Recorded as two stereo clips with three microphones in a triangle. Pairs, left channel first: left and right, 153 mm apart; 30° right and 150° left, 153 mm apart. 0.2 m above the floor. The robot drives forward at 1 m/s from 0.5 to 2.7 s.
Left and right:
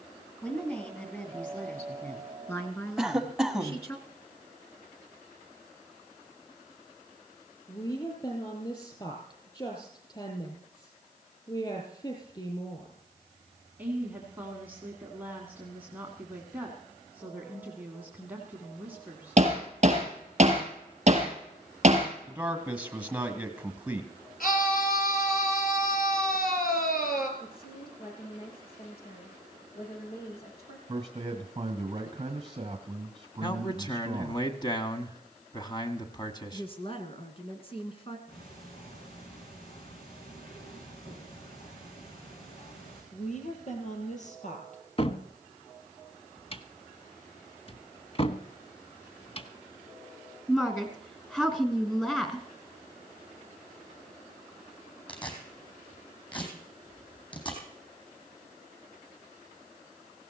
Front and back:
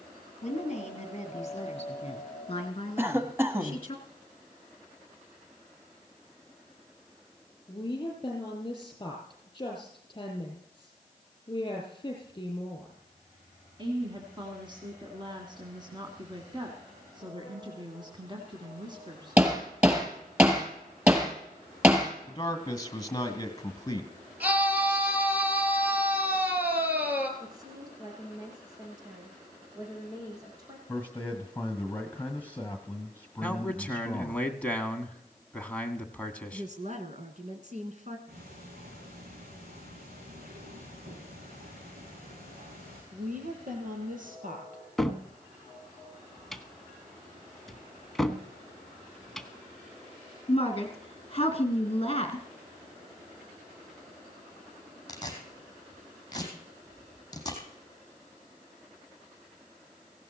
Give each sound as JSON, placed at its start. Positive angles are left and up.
{"t": 0.4, "sound": "a woman speaking", "azimuth_deg": 10, "distance_m": 5.0}
{"t": 3.0, "sound": "a cough", "azimuth_deg": -170, "distance_m": 1.2}
{"t": 7.7, "sound": "a woman speaking", "azimuth_deg": 30, "distance_m": 6.0}
{"t": 13.8, "sound": "a woman speaking", "azimuth_deg": -165, "distance_m": 2.0}
{"t": 19.4, "sound": "hammering", "azimuth_deg": -130, "distance_m": 3.5}
{"t": 22.3, "sound": "a man speaking", "azimuth_deg": -25, "distance_m": 1.7}
{"t": 24.4, "sound": "a scream", "azimuth_deg": 70, "distance_m": 3.5}
{"t": 27.4, "sound": "a woman speaking", "azimuth_deg": 85, "distance_m": 7.5}
{"t": 30.9, "sound": "a man speaking", "azimuth_deg": -95, "distance_m": 1.5}
{"t": 33.4, "sound": "a man speaking", "azimuth_deg": 45, "distance_m": 1.4}
{"t": 36.5, "sound": "a woman speaking", "azimuth_deg": 135, "distance_m": 2.0}
{"t": 38.3, "sound": "ticking", "azimuth_deg": 145, "distance_m": 7.0}
{"t": 43.1, "sound": "a woman speaking", "azimuth_deg": 125, "distance_m": 4.0}
{"t": 45.0, "sound": "a cupboard door", "azimuth_deg": 55, "distance_m": 0.9}
{"t": 50.5, "sound": "a woman speaking", "azimuth_deg": 5, "distance_m": 2.0}
{"t": 55.1, "sound": "tearing paper", "azimuth_deg": 30, "distance_m": 4.0}